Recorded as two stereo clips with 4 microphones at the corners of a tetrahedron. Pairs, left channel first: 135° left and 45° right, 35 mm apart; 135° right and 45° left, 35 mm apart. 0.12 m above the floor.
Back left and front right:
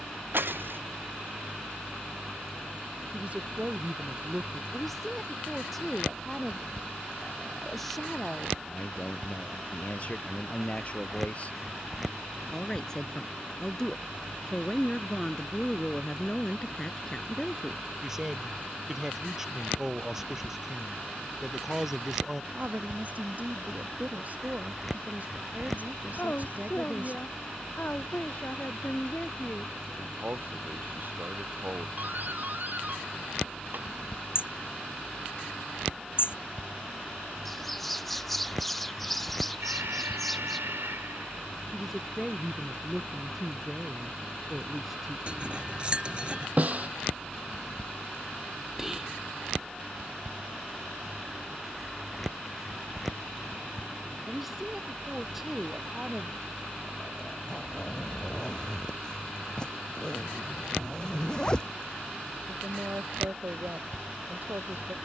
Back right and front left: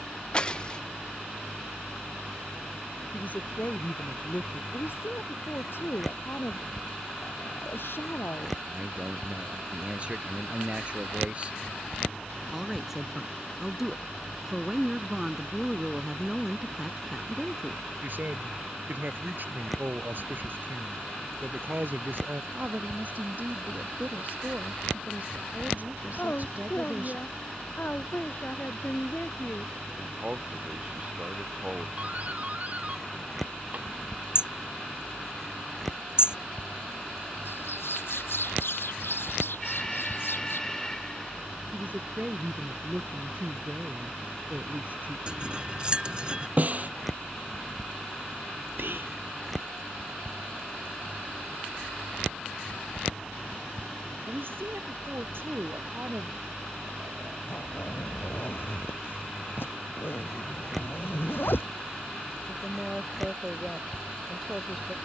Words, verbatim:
He was afraid even of looking. We've seen it before too, that kind of uh, a shadow. I don't know, he answered in an unnatural voice. All right, said Buck. I'll do it. For when you're gone, the Boolooroo will have no one to catch Captain Grayfoot. He said, It hath reached me, O auspicious king, that the cause of this art... Poverty must indeed be a bitter score, if it has prepared you for such oh, degradation. Sylvia, I wish I had been with you. Impulsively, she started forward. He was afraid even of looking too very, or at least too close. D. We've seen it before too, a kind of with a more careful rep and told his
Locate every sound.
0.3 s breaking glass: 70° right
3.1 s a woman speaking: 95° right
4.7 s a woman speaking: 140° right
8.7 s a man speaking: 95° left
12.5 s a woman speaking: 110° left
18.0 s a man speaking: 30° left
22.5 s a woman speaking: straight ahead
26.2 s a woman speaking: straight behind
30.0 s a man speaking: 10° right
32.0 s a doorbell: 5° right
34.4 s hammering: 110° left
37.5 s a bird: 140° right
39.6 s an alarm: 60° right
41.7 s a woman speaking: 40° left
45.3 s cutlery clinking: 5° right
46.6 s a snare drum: straight ahead
48.8 s whispering: 35° left
54.3 s a woman speaking: 40° left
57.5 s a zipper: 155° right
62.5 s a woman speaking: 45° right